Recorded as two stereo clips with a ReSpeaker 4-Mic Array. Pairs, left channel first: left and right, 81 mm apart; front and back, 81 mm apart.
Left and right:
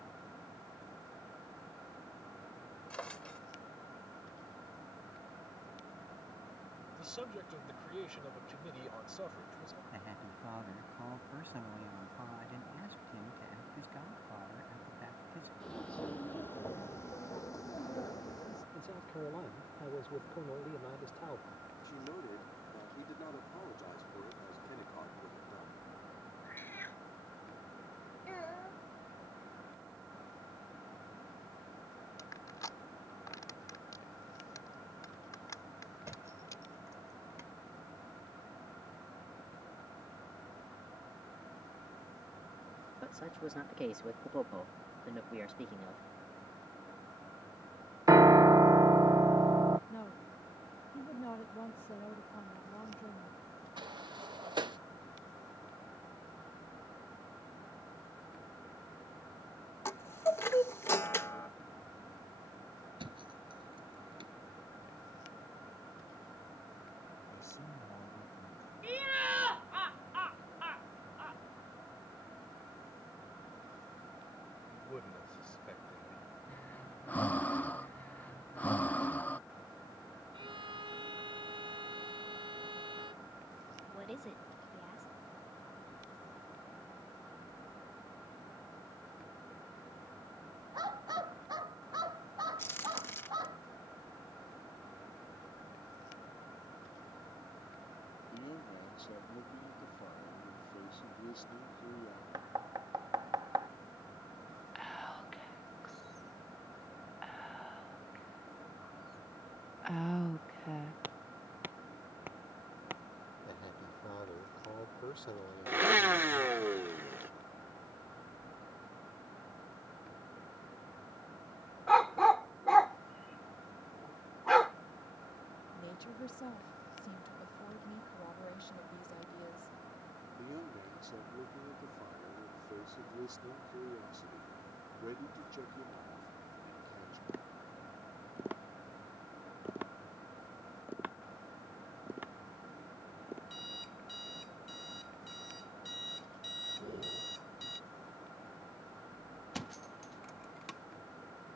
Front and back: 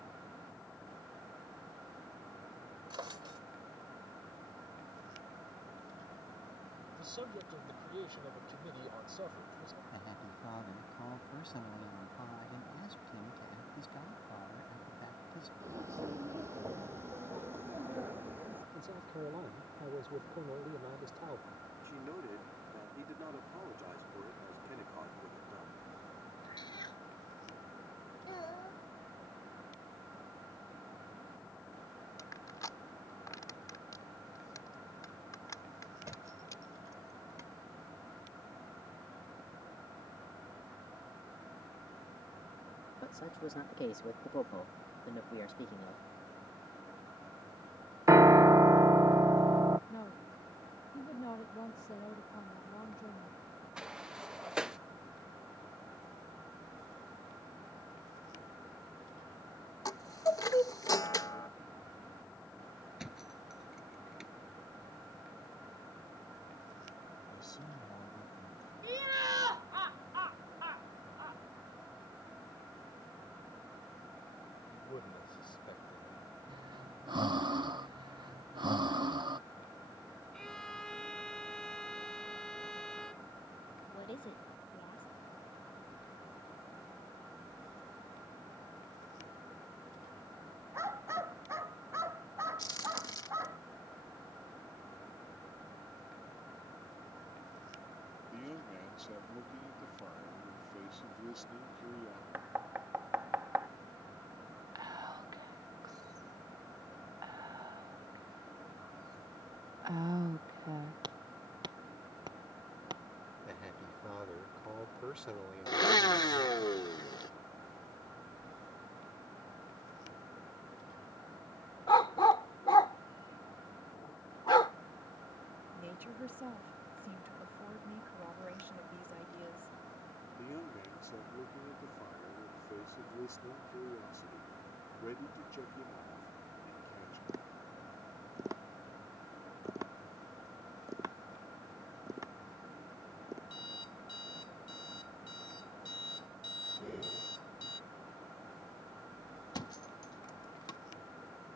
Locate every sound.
2.9 s a drawer: 165° left
7.0 s a man speaking: 170° right
9.9 s a man speaking: 25° right
15.6 s footsteps: 165° left; by 18.6 s 115° left
18.7 s a man speaking: 165° left
21.8 s a man speaking: 125° left
26.4 s a cat meowing: 25° left
28.3 s a child speaking: 20° left
32.2 s crushing: 45° left
36.0 s a thud: 140° right
43.0 s a man speaking: 10° right
48.1 s a piano: 130° right
49.9 s a woman speaking: 30° left
53.8 s a sliding door: 100° right
59.9 s a chime: 35° left
63.0 s a thud: 95° right
67.3 s a man speaking: 35° left
68.8 s laughter: 155° right
74.7 s a man speaking: 10° left
76.5 s breathing: 160° left
80.3 s a violin: 85° right
83.9 s a woman speaking: straight ahead
90.7 s a dog barking: 125° right
92.6 s a crack: 30° left
98.3 s a man speaking: 95° left
102.3 s knocking: 120° right
104.8 s whispering: 175° left
111.0 s hammering: 155° right
113.5 s a man speaking: 100° left
115.7 s a blender: 25° right
121.9 s a dog barking: 5° left
125.8 s a woman speaking: 115° left
130.4 s a man speaking: 50° right
137.3 s tapping: 150° right
143.5 s an alarm clock: straight ahead
146.8 s breathing: 90° right
149.5 s a thud: straight ahead